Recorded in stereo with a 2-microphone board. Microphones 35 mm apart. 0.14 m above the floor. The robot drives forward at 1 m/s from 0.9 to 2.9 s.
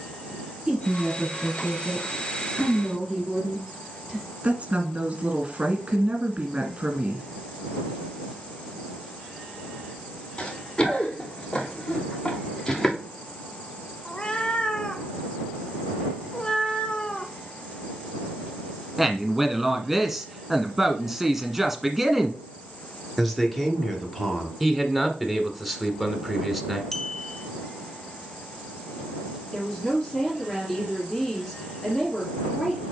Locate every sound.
0.7 s a woman speaking: 30° right (ahead or behind), 1.9 m; by 4.3 s 25° right (ahead or behind), 2.5 m
4.4 s a woman speaking: 45° right (ahead or behind), 2 m
10.4 s running footsteps: 25° left (ahead or behind), 4 m; by 13.0 s 10° left (ahead or behind), 2 m
14.1 s a cat meowing: 25° left (ahead or behind), 0.8 m
19.0 s a man speaking: 5° right (ahead or behind), 1.1 m
23.2 s a man speaking: 5° right (ahead or behind), 2.5 m
24.6 s a man speaking: 10° right (ahead or behind), 1.3 m
26.9 s a clink: 5° left (ahead or behind), 0.7 m
29.5 s a woman speaking: 5° left (ahead or behind), 3.5 m